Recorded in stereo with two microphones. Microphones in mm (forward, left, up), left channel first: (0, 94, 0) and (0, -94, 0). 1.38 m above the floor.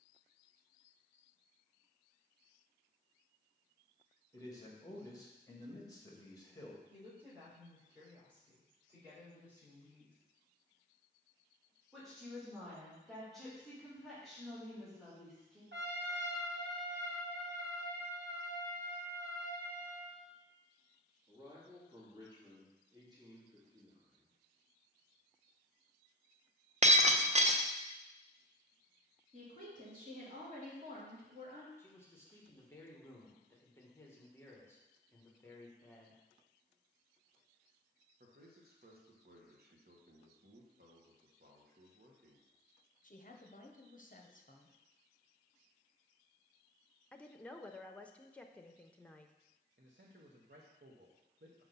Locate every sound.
4.3 s a man speaking: 20° left (ahead or behind), 1.9 m
6.9 s a woman speaking: 10° right (ahead or behind), 4 m
11.9 s a woman speaking: centre (ahead or behind), 2.5 m
15.7 s a trumpet: 70° right (ahead or behind), 1.1 m
21.3 s a man speaking: 25° right (ahead or behind), 2.5 m
26.8 s breaking glass: 35° right (ahead or behind), 0.5 m
29.3 s a woman speaking: 45° right (ahead or behind), 2.5 m
31.8 s a man speaking: 10° left (ahead or behind), 1.5 m
38.2 s a man speaking: 55° right (ahead or behind), 1.3 m
43.0 s a woman speaking: 45° left (ahead or behind), 0.9 m
47.1 s a woman speaking: 5° left (ahead or behind), 0.5 m
49.8 s a man speaking: 80° right, 0.9 m